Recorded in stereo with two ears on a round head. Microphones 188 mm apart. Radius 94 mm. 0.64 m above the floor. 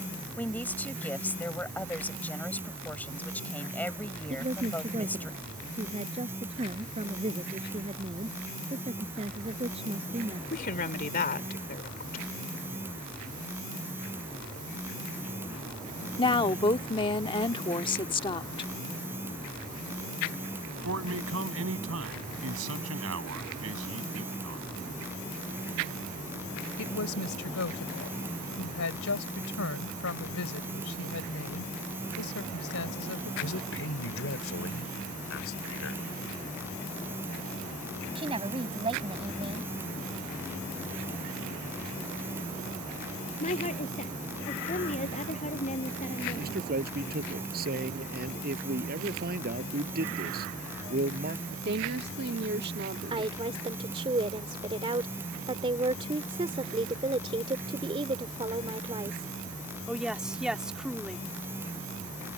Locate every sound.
0.4 s a woman speaking: 10° left (ahead or behind)
4.3 s a woman speaking: 30° right (ahead or behind)
10.5 s a woman speaking: 45° left (ahead or behind)
16.2 s a woman speaking: 25° left (ahead or behind)
20.8 s a man speaking: 75° right (ahead or behind)
26.8 s a woman speaking: 75° left (ahead or behind)
33.4 s a man speaking: 70° left (ahead or behind)
38.1 s a woman speaking: 25° right (ahead or behind)
43.4 s a woman speaking: 35° left (ahead or behind)
46.4 s a man speaking: 45° right (ahead or behind)
51.6 s a woman speaking: 50° right (ahead or behind)
53.1 s a woman speaking: 25° right (ahead or behind)
59.9 s a woman speaking: 5° right (ahead or behind)